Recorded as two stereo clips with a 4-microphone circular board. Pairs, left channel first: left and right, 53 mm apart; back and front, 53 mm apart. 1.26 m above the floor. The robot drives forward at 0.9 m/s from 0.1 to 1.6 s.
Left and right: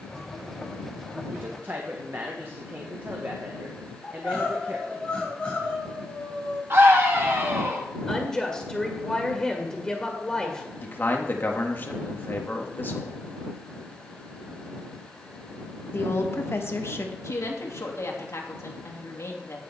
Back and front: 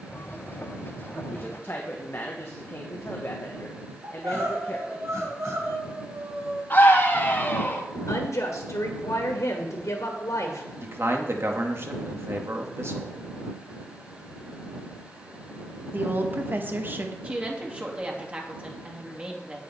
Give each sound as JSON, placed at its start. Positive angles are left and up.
{"t": 1.3, "sound": "a man speaking", "azimuth_deg": -125, "distance_m": 1.1}
{"t": 4.0, "sound": "crying", "azimuth_deg": 25, "distance_m": 6.0}
{"t": 6.7, "sound": "a scream", "azimuth_deg": -130, "distance_m": 2.5}
{"t": 8.1, "sound": "a woman speaking", "azimuth_deg": 175, "distance_m": 1.9}
{"t": 10.8, "sound": "a man speaking", "azimuth_deg": 40, "distance_m": 1.8}
{"t": 15.9, "sound": "a woman speaking", "azimuth_deg": 50, "distance_m": 1.1}
{"t": 17.2, "sound": "a woman speaking", "azimuth_deg": 65, "distance_m": 2.5}